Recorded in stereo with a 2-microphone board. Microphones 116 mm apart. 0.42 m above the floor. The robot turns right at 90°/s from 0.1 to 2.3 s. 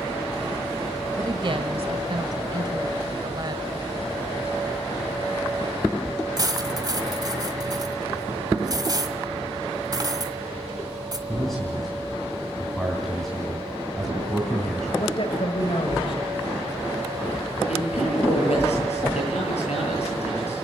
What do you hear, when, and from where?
1.2 s a woman speaking: 150° right, 1.5 m; by 3.7 s 45° right, 1.5 m
6.4 s cutlery clinking: 35° right (ahead or behind), 1.6 m
11.3 s a man speaking: 5° left (ahead or behind), 3 m
15.0 s a man speaking: 55° left (ahead or behind), 2 m
17.7 s a man speaking: 70° left (ahead or behind), 10 m